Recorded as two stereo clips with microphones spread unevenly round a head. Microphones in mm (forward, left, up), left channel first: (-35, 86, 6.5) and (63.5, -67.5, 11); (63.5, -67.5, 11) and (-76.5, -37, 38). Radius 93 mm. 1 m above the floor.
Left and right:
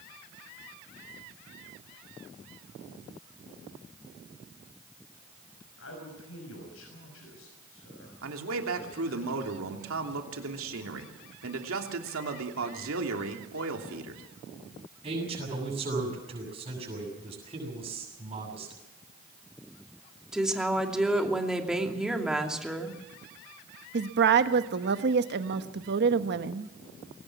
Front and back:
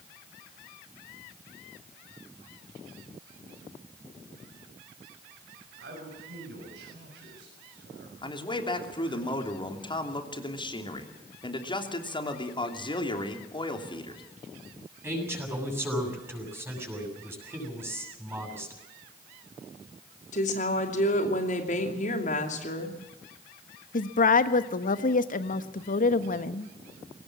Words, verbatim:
On his way back through the motor room, Tom looked to the machinery and adjusted some of the auxiliary oil feeders. Age had only served to accentuate this pitiless modesty. "'Tis how I do it when they bain't here, master." His bride was the loveliest and most devoted of women.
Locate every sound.
5.8 s a man speaking: 145° left, 6 m
8.2 s a man speaking: 70° right, 3 m
15.0 s a man speaking: 120° right, 7.5 m
20.3 s a woman speaking: 30° left, 2.5 m
23.9 s a woman speaking: 30° right, 1.2 m